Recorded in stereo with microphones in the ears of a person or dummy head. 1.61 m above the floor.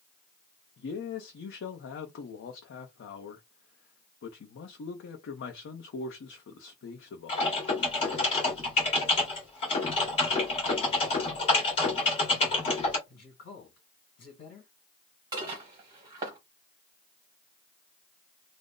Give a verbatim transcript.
Yes, you shall have the lost half hour, but you must look after my son's horses for the space of a moment. And you're cold. Is it better?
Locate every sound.
0.8 s a man speaking: 70° left (ahead or behind), 0.6 m
7.3 s typing on a keyboard: 35° left (ahead or behind), 1.4 m
13.1 s a man speaking: 70° left (ahead or behind), 1.5 m
15.3 s dishes clattering: 20° right (ahead or behind), 0.8 m